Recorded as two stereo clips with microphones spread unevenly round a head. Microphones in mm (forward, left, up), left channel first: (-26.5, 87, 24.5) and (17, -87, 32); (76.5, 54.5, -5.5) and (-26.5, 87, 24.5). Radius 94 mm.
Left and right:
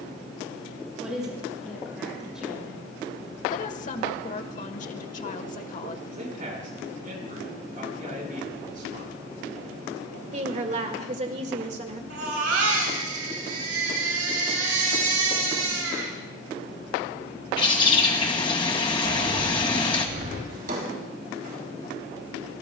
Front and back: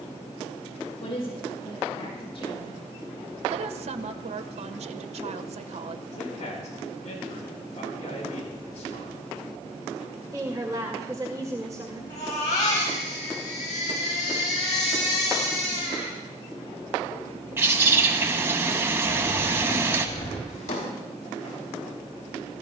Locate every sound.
1.0 s a woman speaking: 10° left, 6 m
3.5 s a woman speaking: 150° left, 1.3 m
6.1 s a man speaking: 30° right, 5 m
10.3 s a woman speaking: 125° right, 1.9 m
12.1 s a baby crying: 65° right, 5 m
17.6 s a bird: 155° left, 1.5 m
19.1 s keys jangling: 45° right, 6 m
20.5 s a drawer: 35° right, 5 m